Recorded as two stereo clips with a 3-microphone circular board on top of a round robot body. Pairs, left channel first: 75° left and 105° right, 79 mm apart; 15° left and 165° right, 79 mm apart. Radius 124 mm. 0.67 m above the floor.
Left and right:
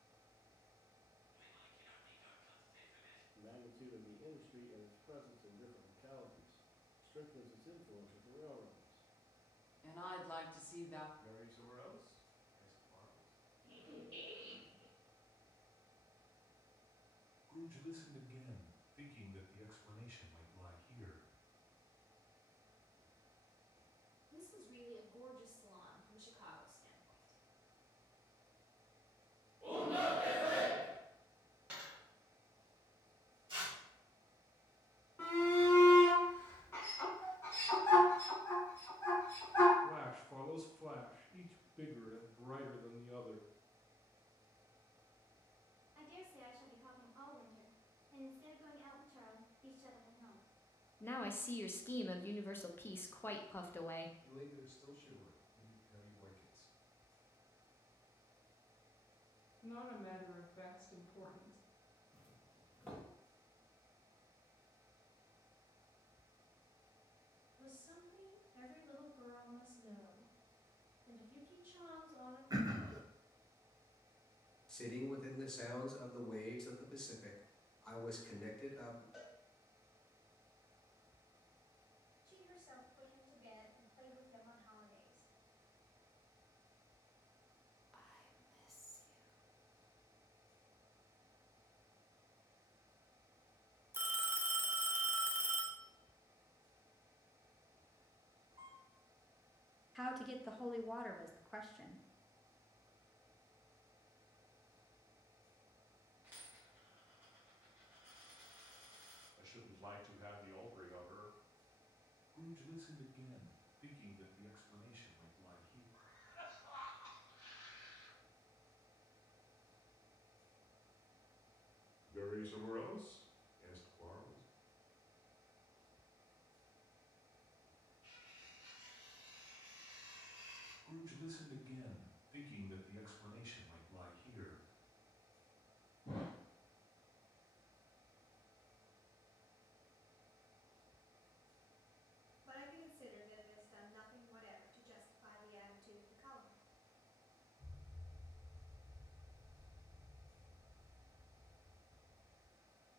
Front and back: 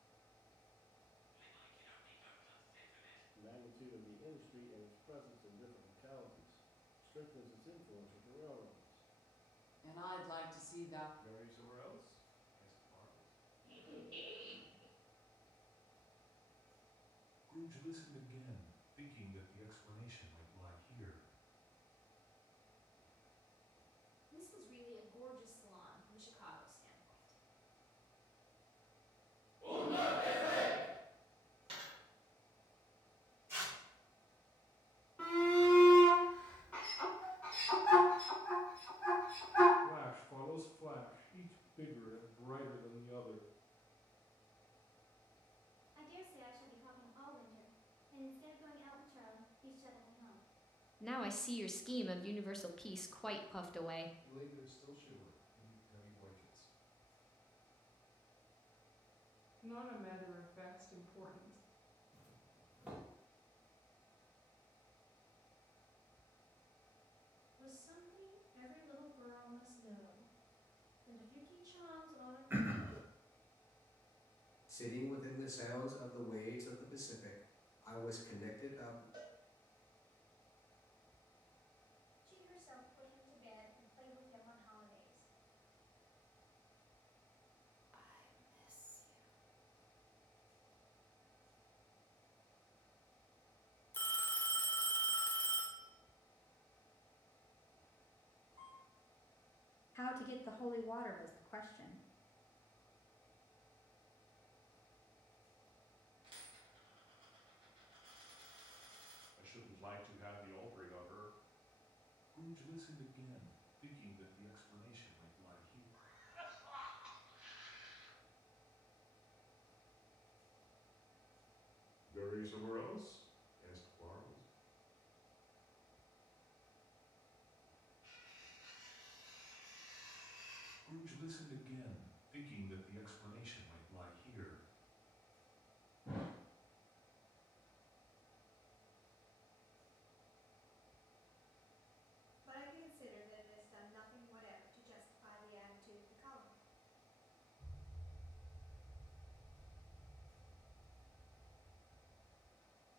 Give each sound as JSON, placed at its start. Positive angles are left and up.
{"t": 1.3, "sound": "whispering", "azimuth_deg": -60, "distance_m": 1.3}
{"t": 3.3, "sound": "a man speaking", "azimuth_deg": -135, "distance_m": 1.3}
{"t": 9.8, "sound": "a woman speaking", "azimuth_deg": 15, "distance_m": 0.8}
{"t": 11.2, "sound": "a man speaking", "azimuth_deg": 20, "distance_m": 1.3}
{"t": 13.6, "sound": "a squeak", "azimuth_deg": -130, "distance_m": 1.5}
{"t": 17.5, "sound": "a man speaking", "azimuth_deg": -155, "distance_m": 1.5}
{"t": 24.3, "sound": "a woman speaking", "azimuth_deg": -90, "distance_m": 1.9}
{"t": 29.6, "sound": "a shout", "azimuth_deg": -40, "distance_m": 1.2}
{"t": 31.7, "sound": "a dropped coin", "azimuth_deg": -175, "distance_m": 1.1}
{"t": 33.5, "sound": "tearing paper", "azimuth_deg": -105, "distance_m": 1.4}
{"t": 35.2, "sound": "a shout", "azimuth_deg": 70, "distance_m": 1.1}
{"t": 39.8, "sound": "a man speaking", "azimuth_deg": -20, "distance_m": 0.7}
{"t": 46.0, "sound": "a woman speaking", "azimuth_deg": -155, "distance_m": 1.4}
{"t": 51.0, "sound": "a woman speaking", "azimuth_deg": 95, "distance_m": 0.5}
{"t": 54.2, "sound": "a man speaking", "azimuth_deg": 20, "distance_m": 1.1}
{"t": 59.6, "sound": "a woman speaking", "azimuth_deg": 100, "distance_m": 1.0}
{"t": 62.1, "sound": "a doorbell", "azimuth_deg": 135, "distance_m": 1.1}
{"t": 67.6, "sound": "a woman speaking", "azimuth_deg": -160, "distance_m": 1.1}
{"t": 72.5, "sound": "throat clearing", "azimuth_deg": -110, "distance_m": 0.5}
{"t": 74.7, "sound": "a man speaking", "azimuth_deg": 0, "distance_m": 1.1}
{"t": 79.1, "sound": "a cowbell", "azimuth_deg": 170, "distance_m": 0.8}
{"t": 82.2, "sound": "a woman speaking", "azimuth_deg": -135, "distance_m": 1.7}
{"t": 87.9, "sound": "whispering", "azimuth_deg": 165, "distance_m": 0.9}
{"t": 93.9, "sound": "a phone ringing", "azimuth_deg": -45, "distance_m": 0.5}
{"t": 98.6, "sound": "a camera shutter", "azimuth_deg": -110, "distance_m": 1.3}
{"t": 100.0, "sound": "a woman speaking", "azimuth_deg": -15, "distance_m": 0.5}
{"t": 106.2, "sound": "a dropped coin", "azimuth_deg": -175, "distance_m": 0.8}
{"t": 109.4, "sound": "a man speaking", "azimuth_deg": -100, "distance_m": 1.0}
{"t": 112.3, "sound": "a man speaking", "azimuth_deg": -165, "distance_m": 1.4}
{"t": 115.9, "sound": "a cough", "azimuth_deg": 125, "distance_m": 1.4}
{"t": 122.1, "sound": "a man speaking", "azimuth_deg": 20, "distance_m": 1.0}
{"t": 128.0, "sound": "cutlery clinking", "azimuth_deg": -115, "distance_m": 1.5}
{"t": 130.8, "sound": "a man speaking", "azimuth_deg": -85, "distance_m": 1.8}
{"t": 136.1, "sound": "a thud", "azimuth_deg": 105, "distance_m": 1.0}
{"t": 142.4, "sound": "a woman speaking", "azimuth_deg": -135, "distance_m": 1.2}
{"t": 147.6, "sound": "an explosion", "azimuth_deg": 95, "distance_m": 0.7}